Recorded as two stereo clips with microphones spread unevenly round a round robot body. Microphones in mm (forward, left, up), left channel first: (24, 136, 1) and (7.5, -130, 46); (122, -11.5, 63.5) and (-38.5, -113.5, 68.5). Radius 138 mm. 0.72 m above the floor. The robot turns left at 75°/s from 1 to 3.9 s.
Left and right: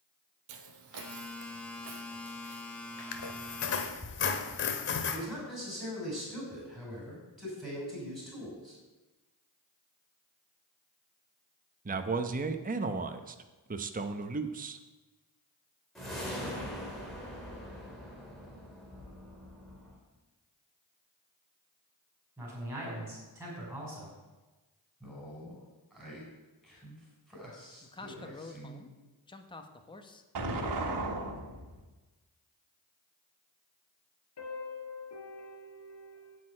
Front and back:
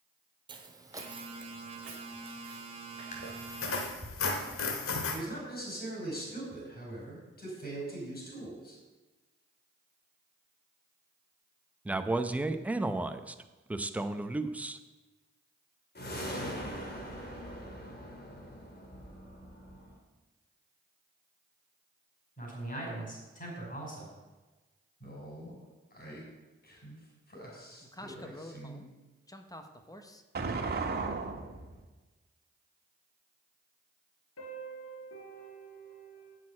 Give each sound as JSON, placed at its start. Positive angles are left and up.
{"t": 0.5, "sound": "footsteps", "azimuth_deg": -90, "distance_m": 1.1}
{"t": 3.1, "sound": "a squeak", "azimuth_deg": 95, "distance_m": 1.2}
{"t": 5.1, "sound": "a man speaking", "azimuth_deg": -5, "distance_m": 6.0}
{"t": 11.8, "sound": "a man speaking", "azimuth_deg": -75, "distance_m": 0.7}
{"t": 15.9, "sound": "a whoosh", "azimuth_deg": 0, "distance_m": 2.5}
{"t": 22.4, "sound": "a man speaking", "azimuth_deg": -10, "distance_m": 5.0}
{"t": 25.0, "sound": "a man speaking", "azimuth_deg": -5, "distance_m": 6.0}
{"t": 27.8, "sound": "a man speaking", "azimuth_deg": 75, "distance_m": 0.9}
{"t": 30.4, "sound": "an explosion", "azimuth_deg": -115, "distance_m": 1.5}
{"t": 34.4, "sound": "a piano", "azimuth_deg": 50, "distance_m": 2.5}